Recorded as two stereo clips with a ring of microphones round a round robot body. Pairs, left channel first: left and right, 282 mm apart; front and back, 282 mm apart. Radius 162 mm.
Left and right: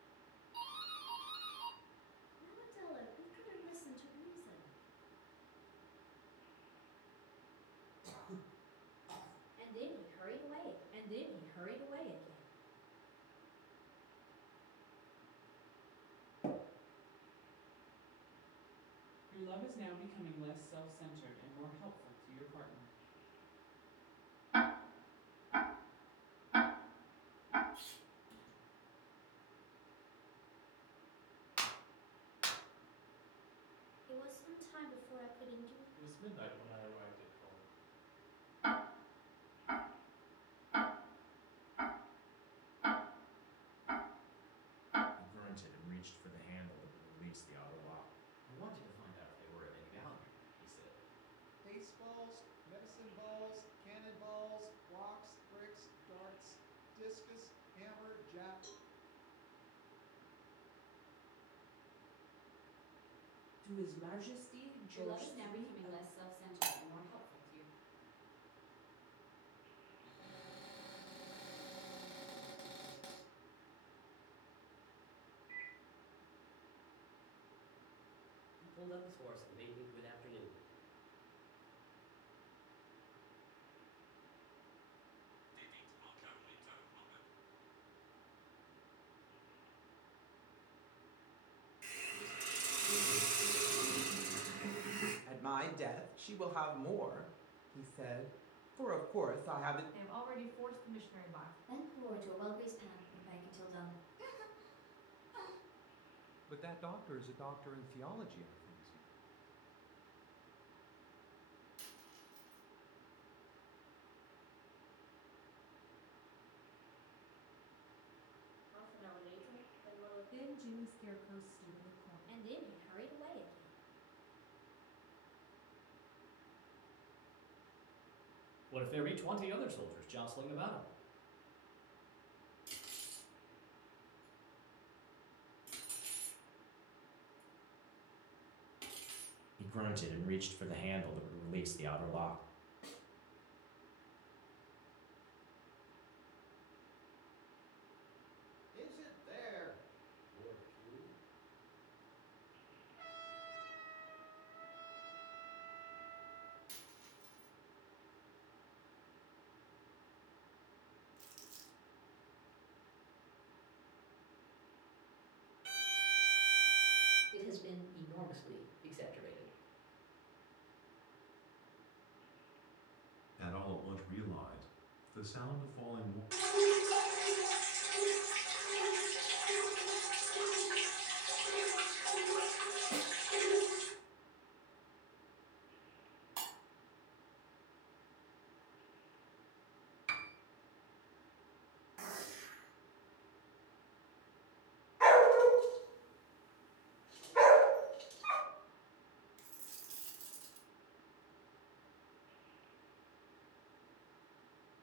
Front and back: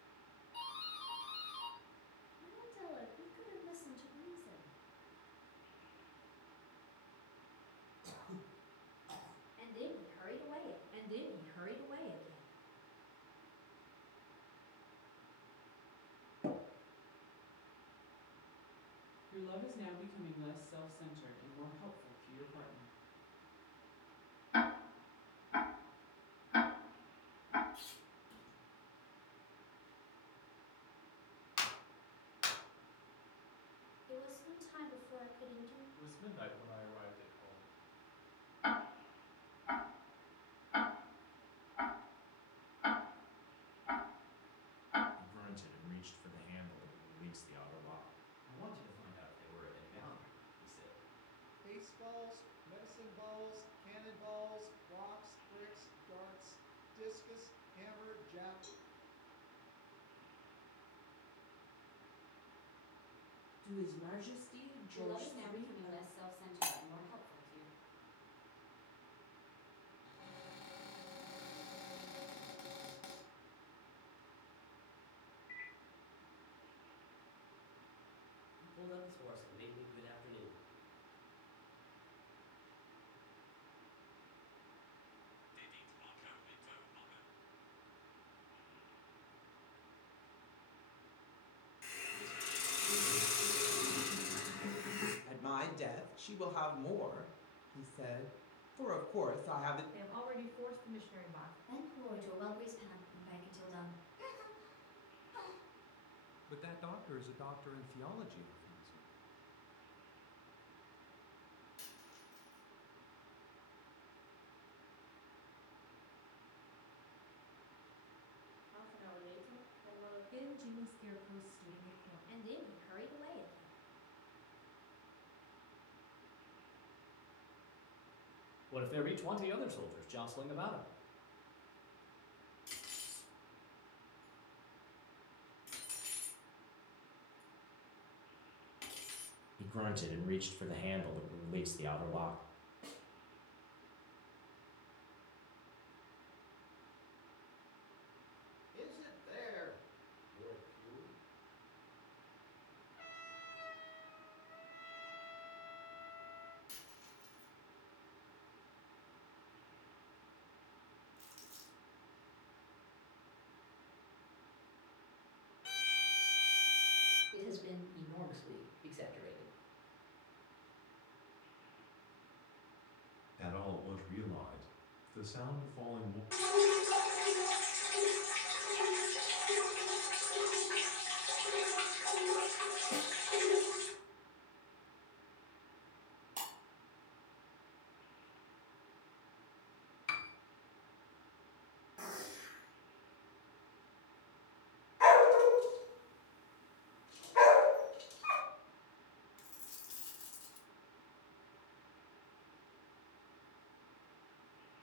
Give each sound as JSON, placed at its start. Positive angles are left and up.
{"t": 0.5, "sound": "a doorbell", "azimuth_deg": -35, "distance_m": 1.4}
{"t": 2.4, "sound": "a woman speaking", "azimuth_deg": 65, "distance_m": 0.7}
{"t": 8.0, "sound": "throat clearing", "azimuth_deg": -135, "distance_m": 0.5}
{"t": 9.6, "sound": "a woman speaking", "azimuth_deg": -55, "distance_m": 2.0}
{"t": 10.9, "sound": "a woman speaking", "azimuth_deg": -155, "distance_m": 0.6}
{"t": 16.4, "sound": "tapping", "azimuth_deg": 145, "distance_m": 0.8}
{"t": 19.3, "sound": "a woman speaking", "azimuth_deg": -30, "distance_m": 1.4}
{"t": 24.5, "sound": "ticking", "azimuth_deg": -30, "distance_m": 1.3}
{"t": 27.7, "sound": "a squeak", "azimuth_deg": -5, "distance_m": 1.6}
{"t": 31.6, "sound": "a clap", "azimuth_deg": 5, "distance_m": 1.0}
{"t": 34.1, "sound": "a woman speaking", "azimuth_deg": 5, "distance_m": 1.4}
{"t": 36.0, "sound": "a man speaking", "azimuth_deg": -35, "distance_m": 1.8}
{"t": 38.6, "sound": "ticking", "azimuth_deg": -20, "distance_m": 1.4}
{"t": 45.2, "sound": "a man speaking", "azimuth_deg": 40, "distance_m": 0.8}
{"t": 48.5, "sound": "a man speaking", "azimuth_deg": -65, "distance_m": 1.7}
{"t": 51.6, "sound": "a woman speaking", "azimuth_deg": -135, "distance_m": 0.7}
{"t": 58.6, "sound": "a cowbell", "azimuth_deg": -5, "distance_m": 1.8}
{"t": 63.6, "sound": "a woman speaking", "azimuth_deg": -25, "distance_m": 1.5}
{"t": 65.0, "sound": "a woman speaking", "azimuth_deg": -50, "distance_m": 1.8}
{"t": 66.6, "sound": "breaking glass", "azimuth_deg": -95, "distance_m": 0.6}
{"t": 70.0, "sound": "a cupboard door", "azimuth_deg": 20, "distance_m": 0.6}
{"t": 75.5, "sound": "a microwave", "azimuth_deg": 20, "distance_m": 0.9}
{"t": 78.6, "sound": "a man speaking", "azimuth_deg": -5, "distance_m": 1.3}
{"t": 85.5, "sound": "whispering", "azimuth_deg": -30, "distance_m": 0.5}
{"t": 91.8, "sound": "a hiss", "azimuth_deg": -35, "distance_m": 1.0}
{"t": 95.3, "sound": "a woman speaking", "azimuth_deg": -15, "distance_m": 0.7}
{"t": 99.9, "sound": "a woman speaking", "azimuth_deg": -125, "distance_m": 1.0}
{"t": 101.7, "sound": "a woman speaking", "azimuth_deg": -20, "distance_m": 1.6}
{"t": 104.2, "sound": "a gasp", "azimuth_deg": -15, "distance_m": 1.7}
{"t": 106.5, "sound": "a man speaking", "azimuth_deg": 5, "distance_m": 0.6}
{"t": 111.8, "sound": "a dropped coin", "azimuth_deg": -80, "distance_m": 1.3}
{"t": 118.7, "sound": "a woman speaking", "azimuth_deg": -140, "distance_m": 1.0}
{"t": 120.3, "sound": "a woman speaking", "azimuth_deg": -175, "distance_m": 0.8}
{"t": 122.3, "sound": "a woman speaking", "azimuth_deg": -20, "distance_m": 1.0}
{"t": 128.7, "sound": "a man speaking", "azimuth_deg": -70, "distance_m": 0.9}
{"t": 132.7, "sound": "cutlery clinking", "azimuth_deg": -15, "distance_m": 1.3}
{"t": 139.6, "sound": "a man speaking", "azimuth_deg": -130, "distance_m": 0.6}
{"t": 142.8, "sound": "a snare drum", "azimuth_deg": 130, "distance_m": 0.7}
{"t": 148.7, "sound": "a man speaking", "azimuth_deg": -35, "distance_m": 1.5}
{"t": 153.0, "sound": "a trumpet", "azimuth_deg": -15, "distance_m": 1.9}
{"t": 156.7, "sound": "a dropped coin", "azimuth_deg": -40, "distance_m": 1.8}
{"t": 161.2, "sound": "crumpling", "azimuth_deg": -110, "distance_m": 0.8}
{"t": 165.7, "sound": "a violin", "azimuth_deg": -45, "distance_m": 1.0}
{"t": 167.3, "sound": "a man speaking", "azimuth_deg": -140, "distance_m": 1.0}
{"t": 173.4, "sound": "a man speaking", "azimuth_deg": 60, "distance_m": 0.9}
{"t": 176.3, "sound": "dripping", "azimuth_deg": -80, "distance_m": 1.4}
{"t": 182.9, "sound": "a snare drum", "azimuth_deg": -25, "distance_m": 2.0}
{"t": 186.4, "sound": "breaking glass", "azimuth_deg": -115, "distance_m": 0.9}
{"t": 190.1, "sound": "a piano", "azimuth_deg": -35, "distance_m": 0.6}
{"t": 192.0, "sound": "a gunshot", "azimuth_deg": -105, "distance_m": 0.7}
{"t": 195.0, "sound": "a dog barking", "azimuth_deg": 5, "distance_m": 0.8}
{"t": 199.4, "sound": "a dropped coin", "azimuth_deg": -50, "distance_m": 0.8}